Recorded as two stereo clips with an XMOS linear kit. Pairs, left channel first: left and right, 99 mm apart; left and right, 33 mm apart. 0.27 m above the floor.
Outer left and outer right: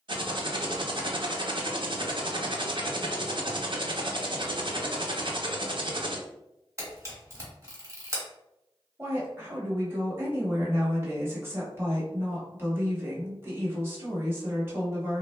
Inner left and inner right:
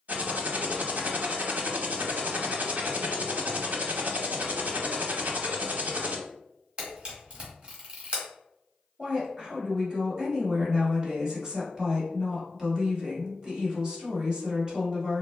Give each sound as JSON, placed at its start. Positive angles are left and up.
{"t": 0.1, "sound": "typing on a keyboard", "side_deg": -55, "distance_m": 0.6}
{"t": 6.8, "sound": "a camera shutter", "side_deg": -30, "distance_m": 1.2}
{"t": 9.0, "sound": "a woman speaking", "side_deg": -25, "distance_m": 1.1}